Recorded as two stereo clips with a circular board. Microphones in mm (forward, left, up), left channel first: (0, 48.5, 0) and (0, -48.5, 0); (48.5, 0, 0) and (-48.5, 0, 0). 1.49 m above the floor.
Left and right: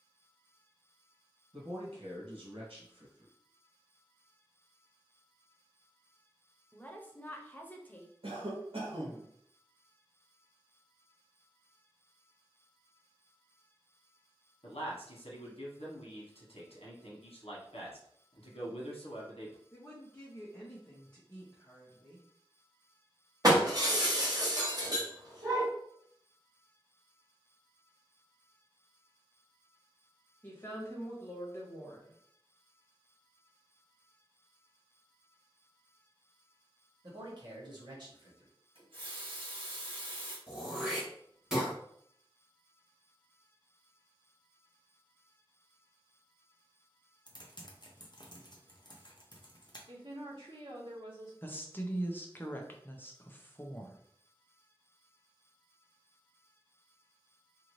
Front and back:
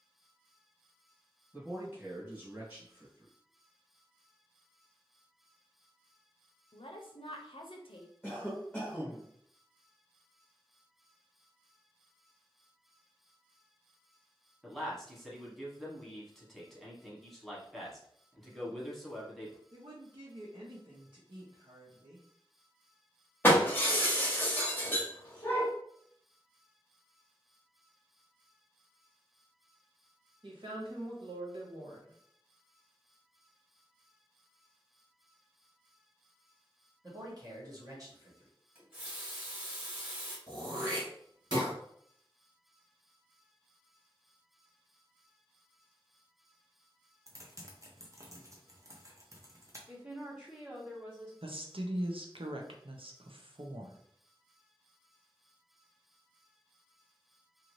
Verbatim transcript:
The boy carriage is wretched for thee. Let us not hesitate. At last he said he would give them leave to take to anything each liked best, and to go whithersoever they... They wouldn't give you anything to eat, hardly. He found him with Lord de Warenne. The boy carriage is wretched for thee. If in our trio there was a fastidious correctness of form,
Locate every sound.
1.5 s a man speaking: 110° right, 1.6 m
6.7 s a woman speaking: 15° left, 0.7 m
8.2 s a cough: 85° right, 1.0 m
14.6 s a man speaking: 90° left, 1.1 m
19.7 s a woman speaking: 165° left, 0.8 m
23.4 s breaking glass: 60° right, 1.2 m
30.4 s a woman speaking: 155° left, 1.3 m
37.0 s a man speaking: 130° right, 1.3 m
38.8 s a running tap: 110° right, 1.7 m
40.5 s throat clearing: 175° right, 2.0 m
47.3 s typing on a keyboard: 125° left, 0.7 m
49.9 s a woman speaking: 115° right, 1.2 m
51.4 s a woman speaking: 160° left, 0.6 m